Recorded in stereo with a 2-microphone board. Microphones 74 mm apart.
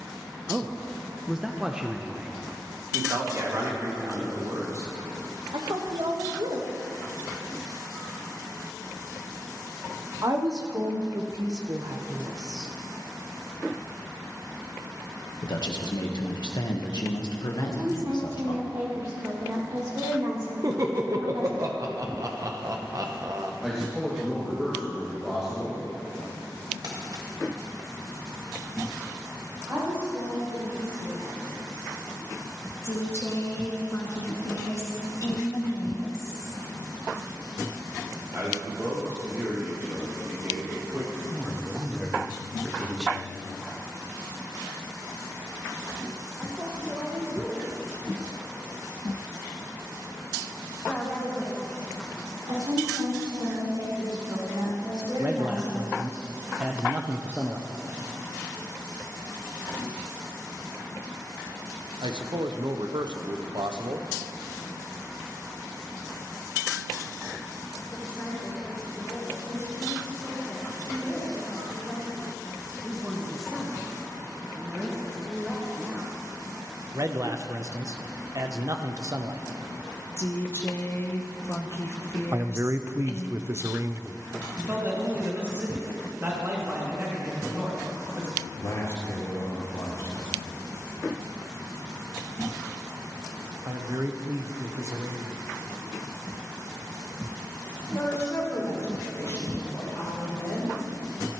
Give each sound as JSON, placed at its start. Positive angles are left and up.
{"t": 0.5, "sound": "a man speaking", "side_deg": -10, "distance_m": 0.6}
{"t": 2.9, "sound": "a man speaking", "side_deg": -45, "distance_m": 2.0}
{"t": 5.5, "sound": "a woman speaking", "side_deg": -70, "distance_m": 1.3}
{"t": 10.2, "sound": "a woman speaking", "side_deg": -55, "distance_m": 0.9}
{"t": 15.4, "sound": "a man speaking", "side_deg": 70, "distance_m": 1.2}
{"t": 17.6, "sound": "a woman speaking", "side_deg": -55, "distance_m": 2.5}
{"t": 20.6, "sound": "laughter", "side_deg": -50, "distance_m": 0.7}
{"t": 23.6, "sound": "a man speaking", "side_deg": -5, "distance_m": 2.0}
{"t": 26.8, "sound": "crumpling", "side_deg": -55, "distance_m": 1.4}
{"t": 29.7, "sound": "a woman speaking", "side_deg": -45, "distance_m": 4.5}
{"t": 32.8, "sound": "a woman speaking", "side_deg": 45, "distance_m": 2.0}
{"t": 38.3, "sound": "a man speaking", "side_deg": -35, "distance_m": 4.5}
{"t": 41.3, "sound": "a man speaking", "side_deg": 5, "distance_m": 1.4}
{"t": 46.4, "sound": "a woman speaking", "side_deg": -30, "distance_m": 2.5}
{"t": 50.9, "sound": "a woman speaking", "side_deg": 15, "distance_m": 2.0}
{"t": 52.5, "sound": "a woman speaking", "side_deg": -80, "distance_m": 4.5}
{"t": 55.2, "sound": "a man speaking", "side_deg": -25, "distance_m": 0.7}
{"t": 62.0, "sound": "a man speaking", "side_deg": -75, "distance_m": 0.8}
{"t": 67.9, "sound": "a woman speaking", "side_deg": 50, "distance_m": 5.0}
{"t": 72.8, "sound": "a woman speaking", "side_deg": -10, "distance_m": 1.7}
{"t": 76.9, "sound": "a man speaking", "side_deg": -45, "distance_m": 0.7}
{"t": 80.2, "sound": "a woman speaking", "side_deg": 35, "distance_m": 1.0}
{"t": 82.3, "sound": "a man speaking", "side_deg": -35, "distance_m": 0.5}
{"t": 84.5, "sound": "a man speaking", "side_deg": -30, "distance_m": 2.5}
{"t": 88.4, "sound": "a man speaking", "side_deg": 50, "distance_m": 3.5}
{"t": 93.7, "sound": "a man speaking", "side_deg": -40, "distance_m": 0.9}
{"t": 97.9, "sound": "a woman speaking", "side_deg": 40, "distance_m": 4.5}